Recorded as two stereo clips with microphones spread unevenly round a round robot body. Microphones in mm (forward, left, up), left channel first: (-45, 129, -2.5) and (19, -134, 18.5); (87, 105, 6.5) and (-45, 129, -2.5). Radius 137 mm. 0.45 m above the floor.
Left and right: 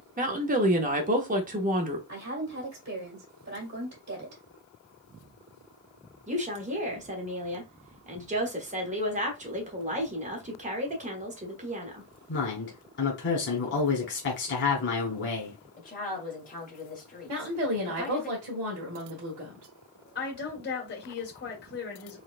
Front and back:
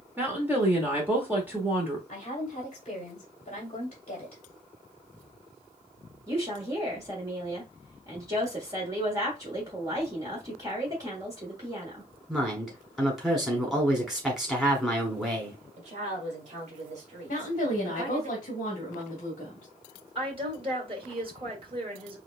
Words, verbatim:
Mountain Billy and I both like to wander. I haven't had experience, but I'm going to get it. You shall hear, said Amelia, and Joseph Sedley was actually polite enough to carry the candles to the piano. Mind, I'm a person who always expects to have my own way. A child was encountered in the street. Mountain Billy and I both like to wander among the blue gums. I don't doubt that he is quite clear in his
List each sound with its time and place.
0.2 s a woman speaking: 125° right, 0.8 m
2.1 s a woman speaking: 55° right, 2 m
6.3 s a woman speaking: 135° right, 1.2 m
12.3 s a woman speaking: 85° left, 1.2 m
15.8 s a woman speaking: 155° left, 1.4 m
17.3 s a woman speaking: 45° right, 1.4 m
20.1 s a woman speaking: 140° left, 1.8 m